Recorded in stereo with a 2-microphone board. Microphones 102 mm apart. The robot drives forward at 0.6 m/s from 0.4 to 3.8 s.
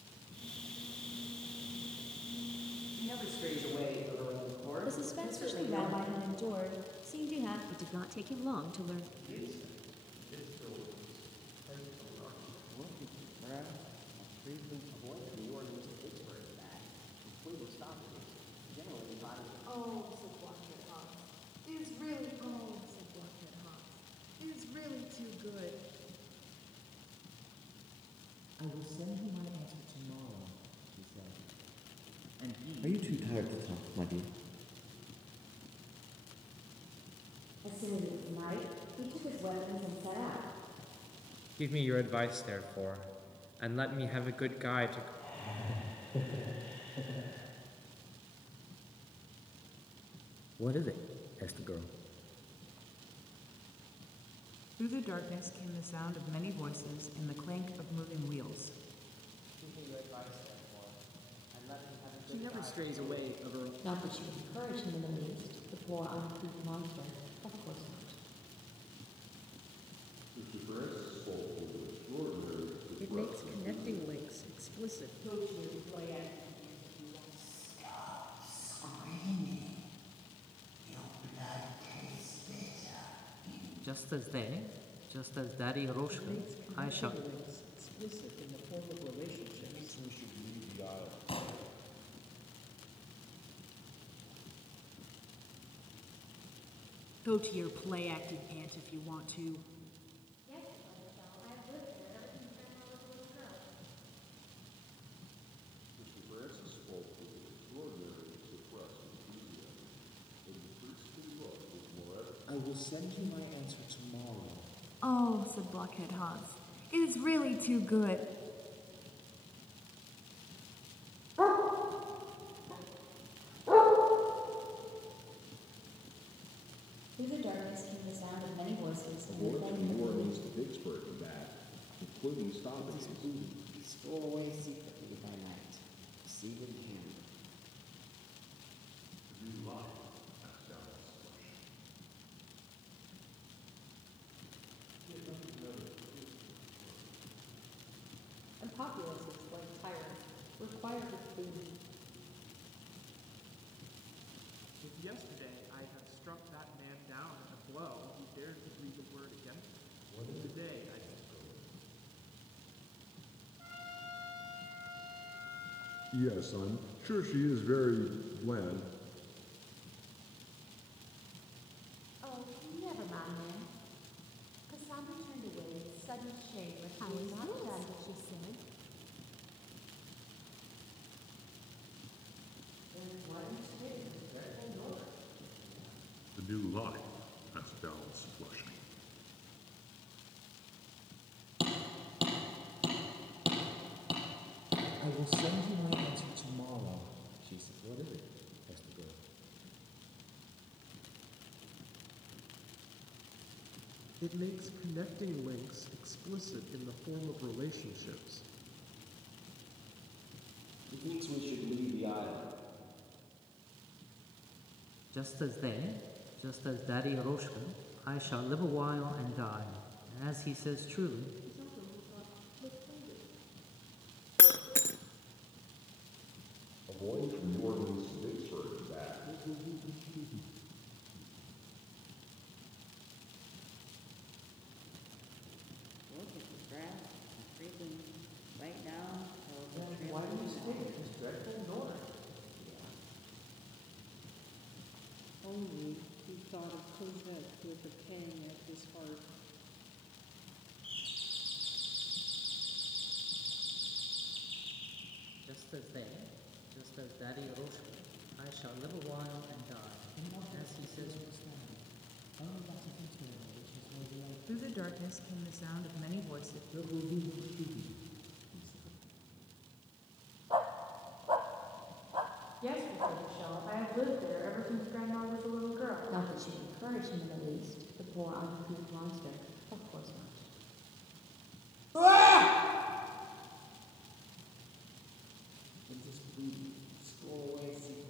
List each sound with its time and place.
2.9 s a man speaking: centre (ahead or behind), 10 m
4.8 s a woman speaking: 5° left (ahead or behind), 3.5 m
7.7 s a woman speaking: 5° right (ahead or behind), 1.3 m
9.2 s a man speaking: 5° right (ahead or behind), 7 m
12.7 s a man speaking: 15° right (ahead or behind), 3.5 m
14.9 s a man speaking: 5° right (ahead or behind), 5.5 m
19.7 s a woman speaking: 5° right (ahead or behind), 6.5 m
22.4 s a woman speaking: 35° right (ahead or behind), 2.5 m
28.6 s a man speaking: 45° right (ahead or behind), 1.9 m
32.8 s a man speaking: 25° right (ahead or behind), 2.5 m
37.6 s a woman speaking: 50° right (ahead or behind), 4.5 m
41.6 s a man speaking: 5° right (ahead or behind), 1.7 m
45.2 s laughter: 10° left (ahead or behind), 3.5 m
50.6 s a man speaking: 20° left (ahead or behind), 1.5 m
54.8 s a woman speaking: 20° left (ahead or behind), 1.5 m
59.6 s a man speaking: 30° right (ahead or behind), 5 m
62.3 s a man speaking: 40° right (ahead or behind), 1.6 m
63.8 s a woman speaking: 10° left (ahead or behind), 5.5 m
70.3 s a man speaking: 75° right (ahead or behind), 5 m
73.0 s a man speaking: centre (ahead or behind), 2 m
75.2 s a woman speaking: 20° left (ahead or behind), 6 m
77.3 s whispering: centre (ahead or behind), 7 m
83.8 s a man speaking: 20° right (ahead or behind), 1.1 m
86.1 s a man speaking: 30° left (ahead or behind), 3.5 m
89.6 s a man speaking: 25° left (ahead or behind), 3 m
91.3 s a thud: 65° left (ahead or behind), 2.5 m
97.2 s a woman speaking: 15° left (ahead or behind), 1.3 m
100.5 s a woman speaking: centre (ahead or behind), 8.5 m
106.0 s a man speaking: 55° right (ahead or behind), 4 m
112.5 s a man speaking: 50° left (ahead or behind), 2.5 m
115.0 s a woman speaking: 20° left (ahead or behind), 1.2 m
121.4 s a dog barking: 10° right (ahead or behind), 8 m
127.2 s a woman speaking: 65° right (ahead or behind), 5 m
129.3 s a man speaking: 35° left (ahead or behind), 1.9 m
132.8 s a man speaking: 40° right (ahead or behind), 3 m
139.3 s a man speaking: 15° right (ahead or behind), 7.5 m
145.1 s a man speaking: 25° right (ahead or behind), 6 m
148.6 s a woman speaking: 25° right (ahead or behind), 3.5 m
154.8 s a woman speaking: 35° right (ahead or behind), 1.9 m
160.1 s a man speaking: 25° left (ahead or behind), 8 m
163.6 s a trumpet: 30° right (ahead or behind), 6.5 m
166.1 s a man speaking: 30° left (ahead or behind), 1.6 m
172.2 s a woman speaking: 15° left (ahead or behind), 5 m
177.0 s a woman speaking: 35° left (ahead or behind), 1.5 m
182.9 s a man speaking: 65° right (ahead or behind), 9 m
186.4 s a man speaking: 25° left (ahead or behind), 1.6 m
191.6 s hammering: 65° right (ahead or behind), 4.5 m
195.0 s a man speaking: 60° right (ahead or behind), 2.5 m
197.8 s a man speaking: 45° right (ahead or behind), 2.5 m
204.2 s a man speaking: 40° right (ahead or behind), 1.6 m
210.9 s a man speaking: 75° right (ahead or behind), 5 m
215.1 s a man speaking: 25° right (ahead or behind), 1.1 m
221.5 s a woman speaking: 30° right (ahead or behind), 2.5 m
224.4 s breaking glass: 25° left (ahead or behind), 0.5 m
226.9 s a man speaking: 5° left (ahead or behind), 4.5 m
229.2 s a man speaking: 5° right (ahead or behind), 3 m
236.1 s a man speaking: 5° right (ahead or behind), 3 m
239.7 s a man speaking: 55° right (ahead or behind), 6 m
245.4 s a woman speaking: 60° left (ahead or behind), 2 m
250.8 s a doorbell: 65° right (ahead or behind), 5 m
255.4 s a man speaking: 45° right (ahead or behind), 1.8 m
260.2 s a man speaking: 55° left (ahead or behind), 2.5 m
264.5 s a woman speaking: 30° left (ahead or behind), 2.0 m
266.7 s a man speaking: 10° left (ahead or behind), 5 m
270.5 s a dog barking: 55° right (ahead or behind), 2.0 m
272.6 s a woman speaking: 10° right (ahead or behind), 8 m
276.1 s a woman speaking: 35° right (ahead or behind), 5 m
281.9 s a scream: 25° right (ahead or behind), 4 m
285.9 s a man speaking: 65° right (ahead or behind), 5.5 m